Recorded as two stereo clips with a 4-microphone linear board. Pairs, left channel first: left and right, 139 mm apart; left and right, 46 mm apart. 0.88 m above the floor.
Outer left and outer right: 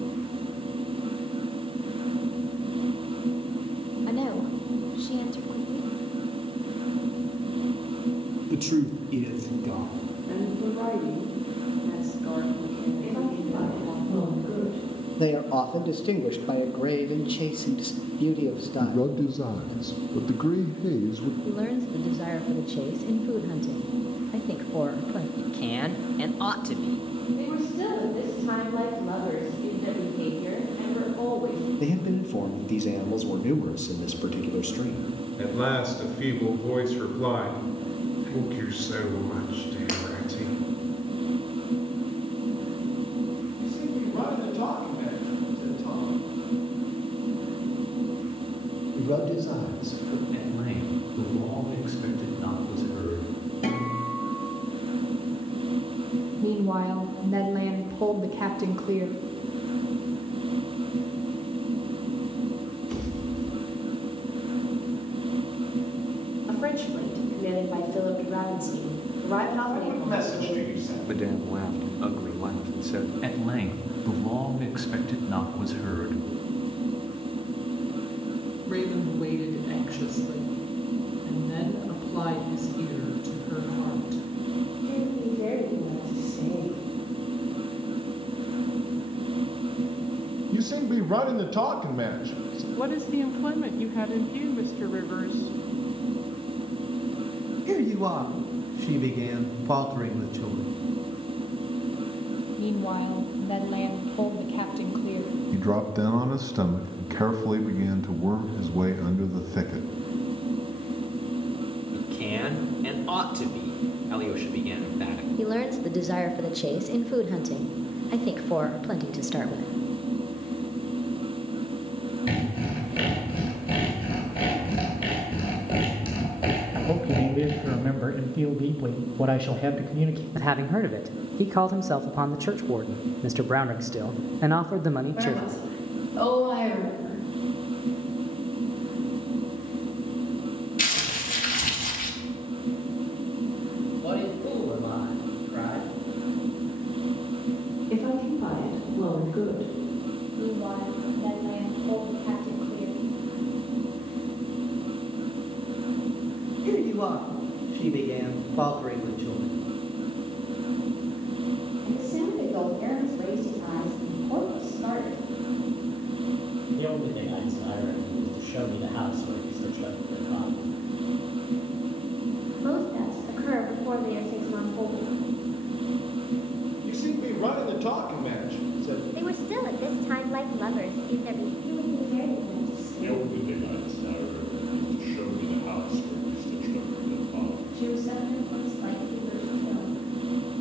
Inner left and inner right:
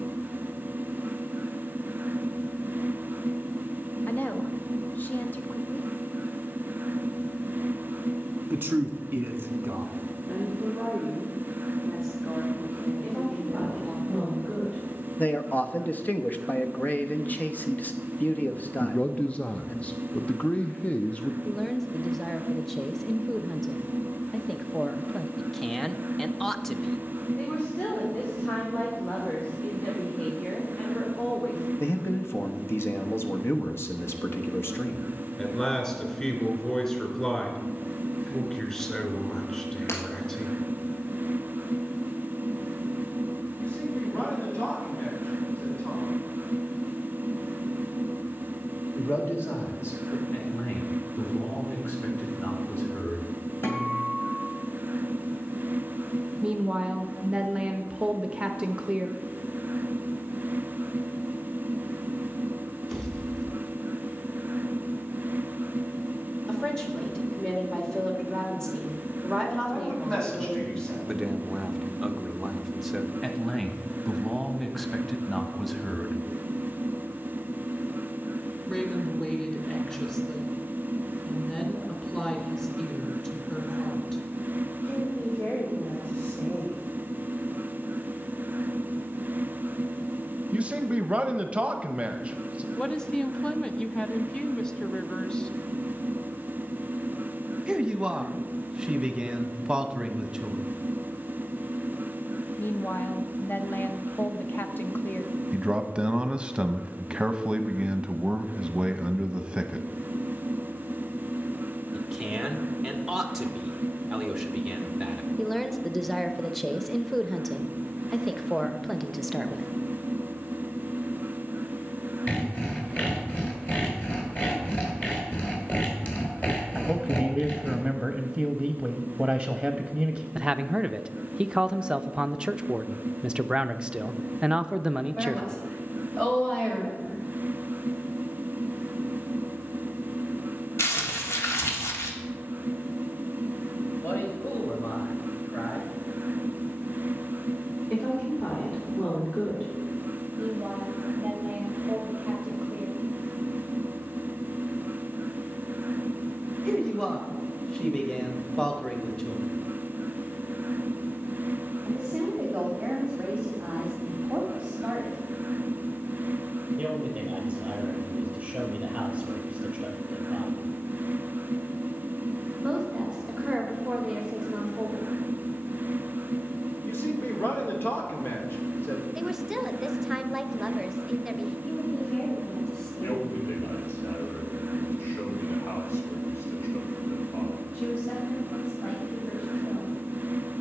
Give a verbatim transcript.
I know, she answered quickly. The truth is God. And the writing, asked Garth, if I can buy it, no good. They are often distinguished by a grave and chastened beauty of style. He rubbed his eyes, but the gray haze would... He learns the desire for the chase in food hunting. I think for plenty. It can and ought to be. They were still at this time like lovers in their behavior, and were always... They had been informed that these animals were numerous in this particular stream. At last, a feeble voice replied, "Thank you so much, dear Ratty." You seem to be running the talking match, said Tom. He rubbed his eyes, but at length the long-expected knock was heard. Meanwhile, Ned Land pulled the captain clear. A French fleet, commanded by Philip de Ravenstein, arrived off Naples. Message do you send? Madame laughed an ugly laugh and said, "At length, the long-expected knock was heard." Raymond waited anxiously, and then applied his ear to her heart. Do you very well to say? You seem to be running the talking match. What is the employment you have in view, Mister Rivers? Here you are, she began, faltering with joy. Meanwhile, Ned Land pulled the captain clear. He dropped down on his stomach and carefully began to worm his way under the thicket. It can and ought to be, Alyosha began emphatically. He learns the desire for the chase in food hunting. I think for plenty to start with. I hope that he lives to remember and feel deeply what I shall have to communicate. But having heard of it, he called himself upon the churchwarden, Mister Brownrigg still, and offered the money cheerfully. Oh, I remember. What a fool am I, he cried. If I can buy it, well and good. Meanwhile, Ned Land pulled the captain clear. Here you are, she began, faltering with joy. And as soon as the old Aramis raised his eyes and Porthos started. The only thing I desire of you is to show me the house where you stitched up the dead body. Most deaths occur before they are six months old. You seem to be running the talking match, said. They were still at this time like lovers in their behavior. You would be very glad to stay. The only thing I desire of you is to show me the house where you stitched up the dead body. She was suffering from a slight feverish chill.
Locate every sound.
4.1 s a woman speaking: 40° left (ahead or behind), 1.0 m
8.5 s a man speaking: 45° right (ahead or behind), 1.4 m
10.3 s a woman speaking: 5° right (ahead or behind), 1.9 m
13.0 s a woman speaking: 5° right (ahead or behind), 4 m
15.2 s a man speaking: 40° left (ahead or behind), 0.9 m
18.8 s a man speaking: 30° left (ahead or behind), 0.5 m
21.4 s a woman speaking: 5° left (ahead or behind), 0.5 m
25.4 s a man speaking: 10° left (ahead or behind), 0.6 m
27.4 s a woman speaking: 35° left (ahead or behind), 2.5 m
31.8 s a man speaking: 60° left (ahead or behind), 1.2 m
35.4 s a man speaking: 15° left (ahead or behind), 3 m
39.9 s breaking glass: 75° left (ahead or behind), 3 m
43.6 s a man speaking: 35° left (ahead or behind), 6 m
49.0 s a man speaking: 60° left (ahead or behind), 3.5 m
50.3 s a man speaking: 55° left (ahead or behind), 3.5 m
53.6 s a guitar: 65° left (ahead or behind), 3.5 m
56.4 s a woman speaking: 25° right (ahead or behind), 0.9 m
62.9 s a pop: 5° left (ahead or behind), 2.5 m
66.5 s a woman speaking: 15° left (ahead or behind), 3 m
69.7 s a man speaking: 15° left (ahead or behind), 7.5 m
71.1 s a man speaking: 5° right (ahead or behind), 1.1 m
73.2 s a man speaking: centre (ahead or behind), 1.3 m
78.7 s a woman speaking: 15° left (ahead or behind), 3 m
84.8 s a woman speaking: 40° left (ahead or behind), 2.5 m
90.5 s a man speaking: 30° right (ahead or behind), 0.9 m
92.8 s a woman speaking: 15° left (ahead or behind), 0.8 m
97.7 s a man speaking: 20° right (ahead or behind), 0.9 m
102.6 s a woman speaking: 40° left (ahead or behind), 0.8 m
105.5 s a man speaking: 25° right (ahead or behind), 0.9 m
111.9 s a man speaking: 10° right (ahead or behind), 1.8 m
115.4 s a woman speaking: centre (ahead or behind), 0.9 m
122.3 s sawing: 35° left (ahead or behind), 3 m
126.8 s a man speaking: 10° right (ahead or behind), 0.8 m
130.3 s a man speaking: 20° right (ahead or behind), 0.6 m
135.2 s a woman speaking: 20° left (ahead or behind), 5 m
140.8 s crumpling: 80° left, 1.8 m
144.0 s a man speaking: 65° left (ahead or behind), 3.5 m
147.9 s a woman speaking: 50° left (ahead or behind), 3 m
150.4 s a woman speaking: 30° right (ahead or behind), 4.5 m
156.7 s a man speaking: 15° left (ahead or behind), 1.5 m
161.8 s a woman speaking: 25° right (ahead or behind), 2 m
166.8 s a man speaking: 30° right (ahead or behind), 4.5 m
172.6 s a woman speaking: 15° right (ahead or behind), 1.8 m
176.8 s a man speaking: 55° left (ahead or behind), 2.5 m
179.2 s a woman speaking: 15° right (ahead or behind), 0.9 m
181.7 s a woman speaking: 25° left (ahead or behind), 6 m
183.0 s a man speaking: 75° left (ahead or behind), 3.5 m
187.7 s a woman speaking: 60° left (ahead or behind), 5.5 m